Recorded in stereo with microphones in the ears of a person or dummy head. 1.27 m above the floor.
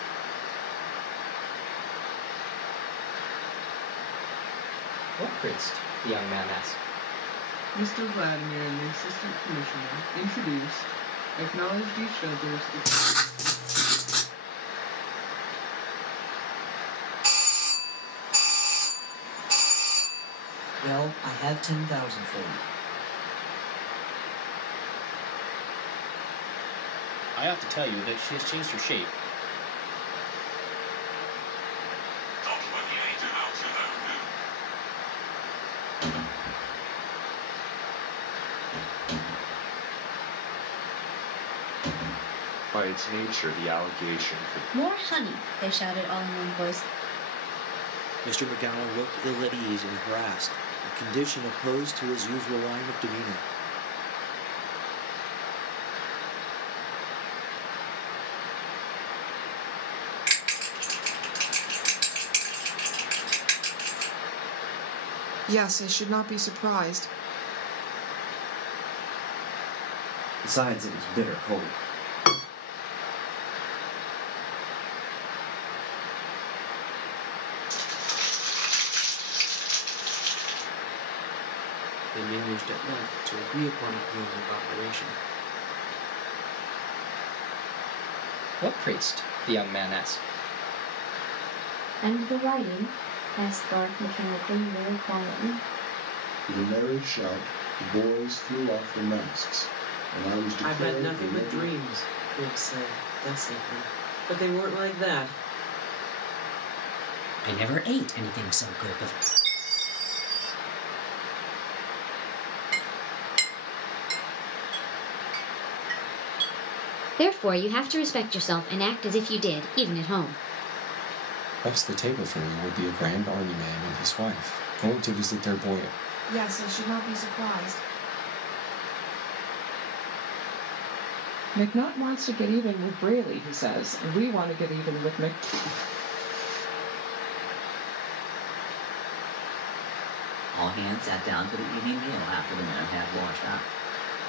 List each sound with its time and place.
5.2 s a man speaking: 25° right (ahead or behind), 1.1 m
7.7 s a woman speaking: 25° right (ahead or behind), 1.7 m
12.8 s writing: centre (ahead or behind), 0.8 m
17.2 s a doorbell: 30° right (ahead or behind), 0.9 m
20.8 s a woman speaking: 80° right, 2 m
27.4 s a man speaking: 15° right (ahead or behind), 0.9 m
32.4 s whispering: 35° right (ahead or behind), 0.8 m
36.0 s a cupboard door: 80° right, 2.0 m
42.7 s a man speaking: 30° right (ahead or behind), 1.0 m
44.7 s a woman speaking: 35° right (ahead or behind), 1.5 m
48.2 s a man speaking: 40° right (ahead or behind), 0.7 m
60.3 s a bell: 65° right (ahead or behind), 2.5 m
65.5 s a woman speaking: 70° right (ahead or behind), 0.6 m
70.4 s a man speaking: 40° right (ahead or behind), 0.8 m
72.3 s a piano: 55° left (ahead or behind), 0.6 m
77.7 s crumpling: 30° right (ahead or behind), 1.9 m
82.1 s a man speaking: 35° right (ahead or behind), 1.0 m
88.6 s a man speaking: 35° right (ahead or behind), 1.4 m
92.0 s a woman speaking: 40° right (ahead or behind), 0.9 m
96.5 s a man speaking: 70° right (ahead or behind), 1.7 m
100.6 s a woman speaking: 80° right, 2.5 m
107.4 s a woman speaking: 55° left (ahead or behind), 0.7 m
109.2 s a chime: 45° right (ahead or behind), 2.0 m
112.7 s a clink: 25° right (ahead or behind), 1.7 m
117.2 s a woman speaking: 5° left (ahead or behind), 0.5 m
121.6 s a man speaking: 20° right (ahead or behind), 1.0 m
126.3 s a woman speaking: 50° right (ahead or behind), 1.1 m
131.6 s a woman speaking: 65° right (ahead or behind), 0.7 m
135.4 s a splash: 55° right (ahead or behind), 1.7 m
140.5 s a man speaking: 75° right (ahead or behind), 1.8 m